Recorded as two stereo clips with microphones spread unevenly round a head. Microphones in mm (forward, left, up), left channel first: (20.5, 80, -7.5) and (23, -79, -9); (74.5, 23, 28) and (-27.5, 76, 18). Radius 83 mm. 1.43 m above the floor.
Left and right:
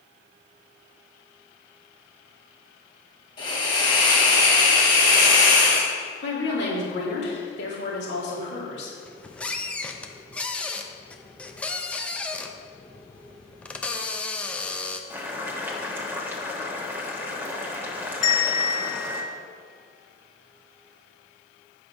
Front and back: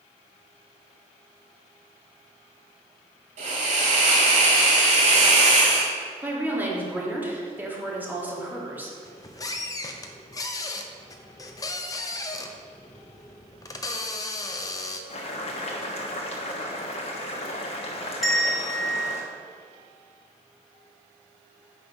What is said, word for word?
My real name is Brainerd, therefore it is also hers.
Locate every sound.
3.4 s a hiss: 150° left, 2 m
6.2 s a woman speaking: 75° left, 2.5 m
9.0 s a squeak: 10° left, 0.7 m
15.1 s boiling: 15° right, 1.4 m
18.2 s a bell: 60° left, 2.5 m